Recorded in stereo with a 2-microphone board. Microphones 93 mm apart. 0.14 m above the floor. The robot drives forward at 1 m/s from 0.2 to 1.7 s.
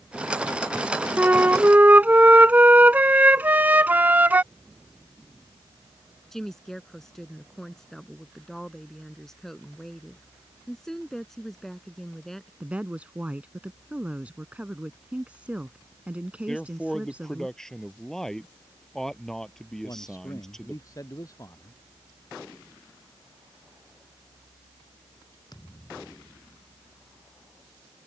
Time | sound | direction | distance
1.2 | a flute | 20° right (ahead or behind) | ?
6.3 | a woman speaking | 5° left (ahead or behind) | ?
12.6 | a woman speaking | 15° right (ahead or behind) | ?
16.5 | a man speaking | 5° left (ahead or behind) | ?
19.8 | a man speaking | 40° left (ahead or behind) | ?
25.5 | a thud | 50° left (ahead or behind) | ?